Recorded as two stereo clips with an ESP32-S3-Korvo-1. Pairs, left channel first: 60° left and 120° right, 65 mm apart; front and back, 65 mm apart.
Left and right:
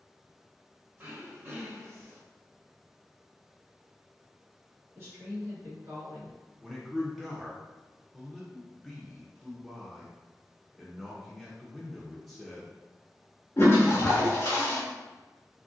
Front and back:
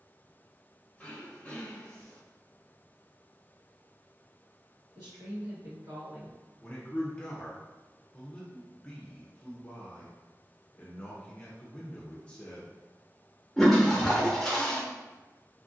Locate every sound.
1.0 s throat clearing: 65° right, 0.7 m
5.0 s a woman speaking: 175° right, 1.8 m
6.6 s a man speaking: 35° right, 0.5 m
13.6 s a toilet flushing: 90° left, 1.0 m